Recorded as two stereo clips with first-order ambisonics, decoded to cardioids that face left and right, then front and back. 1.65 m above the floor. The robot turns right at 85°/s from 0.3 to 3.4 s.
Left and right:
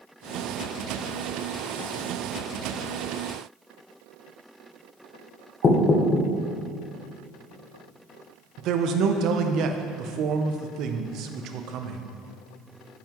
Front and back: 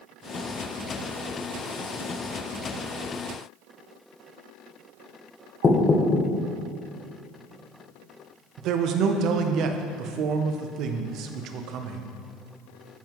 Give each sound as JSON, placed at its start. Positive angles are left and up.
{"t": 5.6, "sound": "knocking", "azimuth_deg": 50, "distance_m": 0.7}
{"t": 8.6, "sound": "a man speaking", "azimuth_deg": -135, "distance_m": 0.6}